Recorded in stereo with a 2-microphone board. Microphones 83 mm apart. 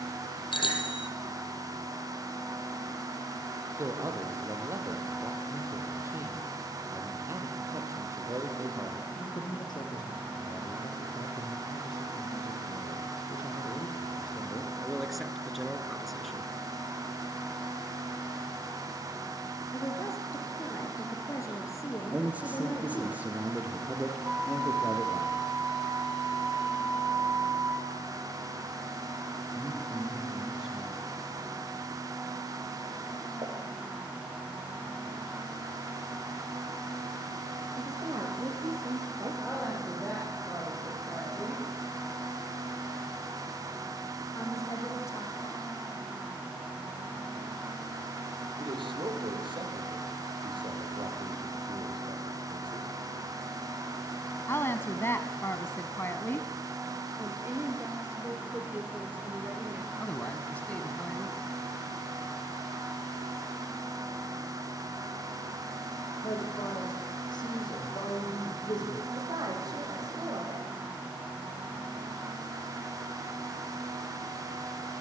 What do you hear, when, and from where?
0.5 s a bicycle bell: 80° left, 4.5 m
3.8 s a man speaking: 35° right (ahead or behind), 5.5 m
9.2 s a man speaking: 60° left (ahead or behind), 3.5 m
14.8 s a man speaking: centre (ahead or behind), 2 m
19.7 s a woman speaking: 40° left (ahead or behind), 3.5 m
22.1 s a man speaking: 20° right (ahead or behind), 4.5 m
24.2 s a flute: 10° right (ahead or behind), 10 m
29.6 s a man speaking: 10° right (ahead or behind), 4.5 m
33.4 s a pop: 75° right (ahead or behind), 9.5 m
37.8 s a woman speaking: 45° right (ahead or behind), 4.5 m
39.4 s a woman speaking: 10° left (ahead or behind), 9 m
44.3 s a woman speaking: 35° left (ahead or behind), 6.5 m
48.6 s a man speaking: 75° right (ahead or behind), 6 m
54.5 s a woman speaking: 30° left (ahead or behind), 1.1 m
57.2 s a woman speaking: 25° right (ahead or behind), 4 m
60.0 s a man speaking: 20° left (ahead or behind), 1.6 m
66.2 s a man speaking: 55° left (ahead or behind), 9 m
69.1 s a woman speaking: 45° right (ahead or behind), 7.5 m